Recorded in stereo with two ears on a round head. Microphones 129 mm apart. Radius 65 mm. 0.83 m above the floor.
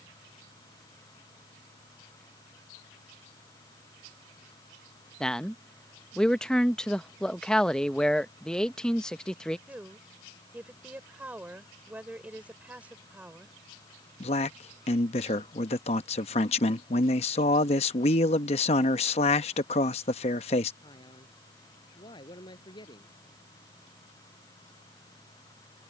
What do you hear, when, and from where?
5.2 s a man speaking: 5° left (ahead or behind)
9.7 s a woman speaking: 10° right (ahead or behind)
14.2 s a man speaking: 45° left (ahead or behind)
20.8 s a man speaking: 30° left (ahead or behind)